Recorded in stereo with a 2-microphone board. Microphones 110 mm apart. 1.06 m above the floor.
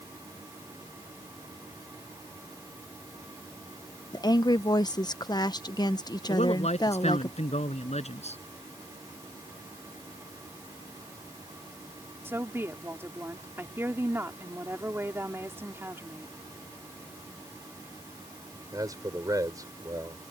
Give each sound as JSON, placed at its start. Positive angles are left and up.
{"t": 4.1, "sound": "a woman speaking", "side_deg": 35}
{"t": 6.3, "sound": "a man speaking", "side_deg": 70}
{"t": 12.2, "sound": "a woman speaking", "side_deg": -20}
{"t": 18.7, "sound": "a man speaking", "side_deg": -30}